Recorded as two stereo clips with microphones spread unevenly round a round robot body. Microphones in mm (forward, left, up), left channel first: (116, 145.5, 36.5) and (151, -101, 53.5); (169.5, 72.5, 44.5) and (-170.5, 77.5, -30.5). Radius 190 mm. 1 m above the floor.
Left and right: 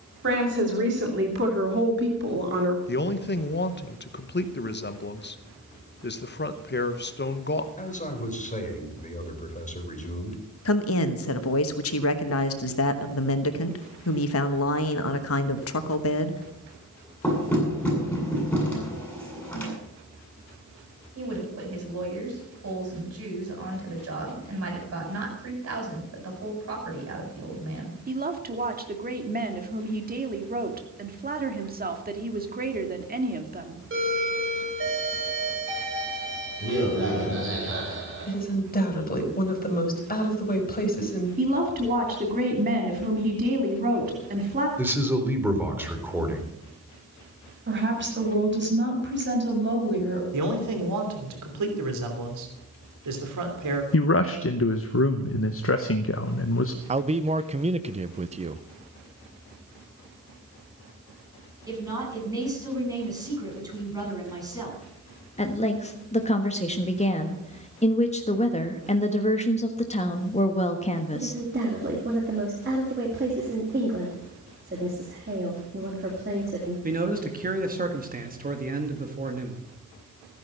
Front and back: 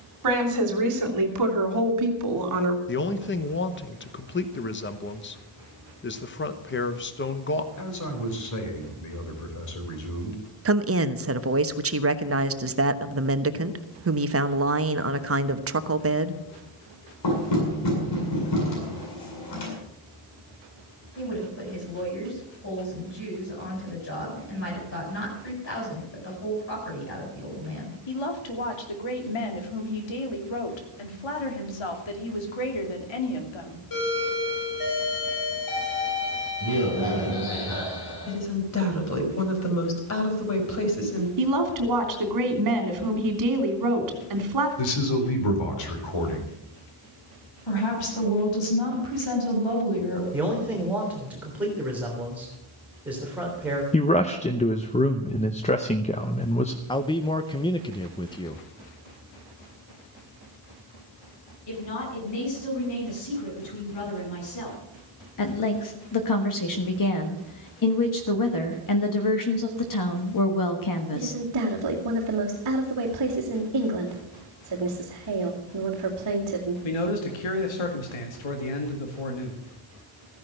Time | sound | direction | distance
0.2 | a woman speaking | 140° right | 3 m
2.9 | a man speaking | 60° left | 1.1 m
7.8 | a man speaking | 35° left | 4 m
10.7 | a woman speaking | 135° left | 1.1 m
17.2 | knocking | 15° left | 8.5 m
21.1 | a woman speaking | 60° right | 7.5 m
28.1 | a woman speaking | 25° right | 2.5 m
33.9 | a doorbell | 45° right | 6.5 m
38.3 | a woman speaking | 45° left | 5 m
41.4 | a woman speaking | 150° right | 3 m
44.8 | a man speaking | straight ahead | 4 m
47.7 | a woman speaking | 40° right | 6 m
50.3 | a man speaking | 95° right | 3 m
53.9 | a man speaking | 75° left | 0.9 m
56.9 | a man speaking | 90° right | 0.7 m
61.7 | a woman speaking | 5° right | 8.5 m
65.4 | a woman speaking | 35° left | 1.5 m
71.2 | a woman speaking | 145° right | 2 m
76.8 | a man speaking | 25° right | 1.9 m